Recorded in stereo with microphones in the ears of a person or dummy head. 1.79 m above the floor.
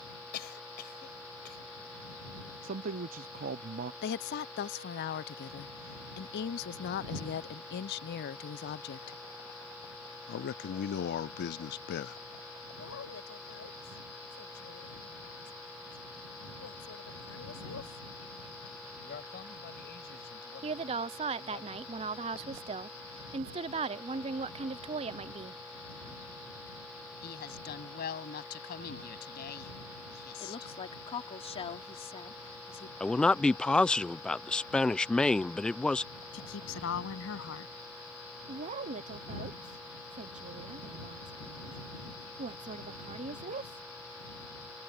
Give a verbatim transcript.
Something which is called mock. They had sat thus for an hour together, and Eames was not as yet an inch nearer to his object. I reckon we know our business better. Here the doll saw it that night when all the house was still, and stood about it wondering what kind of toy it might be. He has done well not to come in here today. It looks like a cockle shell, he said. He... I will not be positive about the Spanish Main, but it was... She keeps it all in her heart. Well, little folks, said Julia. What sort of a party is this?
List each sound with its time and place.
0.3 s a cough: 60° left (ahead or behind)
2.6 s a man speaking: 40° right (ahead or behind)
4.0 s a woman speaking: 70° left (ahead or behind)
10.3 s a man speaking: 65° left (ahead or behind)
12.7 s a woman speaking: 85° left
19.0 s a man speaking: 60° left (ahead or behind)
20.6 s a woman speaking: 35° right (ahead or behind)
27.2 s a woman speaking: 60° left (ahead or behind)
30.4 s a woman speaking: 30° left (ahead or behind)
33.0 s a man speaking: 5° left (ahead or behind)
36.3 s a woman speaking: 75° left (ahead or behind)
38.5 s a woman speaking: 35° right (ahead or behind)